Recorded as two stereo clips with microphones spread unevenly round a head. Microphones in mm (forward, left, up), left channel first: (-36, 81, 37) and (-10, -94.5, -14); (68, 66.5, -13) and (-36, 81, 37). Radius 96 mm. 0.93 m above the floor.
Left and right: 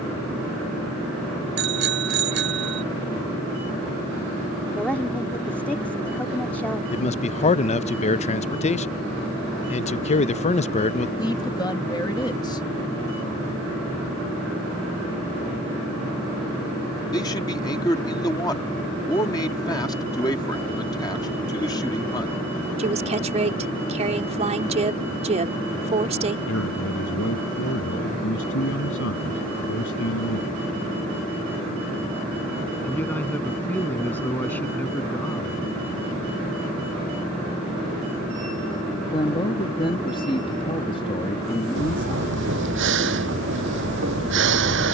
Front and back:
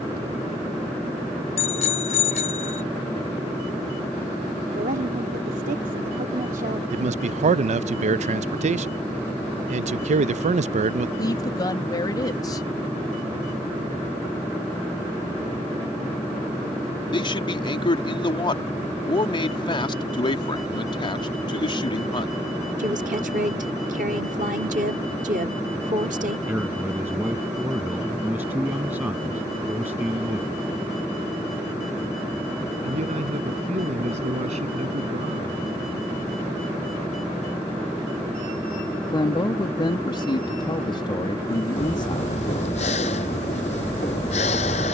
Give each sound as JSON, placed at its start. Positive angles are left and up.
{"t": 1.6, "sound": "a bicycle bell", "azimuth_deg": -50}
{"t": 4.8, "sound": "a woman speaking", "azimuth_deg": -175}
{"t": 6.9, "sound": "a man speaking", "azimuth_deg": 155}
{"t": 11.2, "sound": "a woman speaking", "azimuth_deg": 20}
{"t": 17.1, "sound": "a man speaking", "azimuth_deg": 25}
{"t": 22.8, "sound": "a woman speaking", "azimuth_deg": -135}
{"t": 26.5, "sound": "a man speaking", "azimuth_deg": 100}
{"t": 32.8, "sound": "a man speaking", "azimuth_deg": 175}
{"t": 39.1, "sound": "a man speaking", "azimuth_deg": 30}
{"t": 41.8, "sound": "breathing", "azimuth_deg": -55}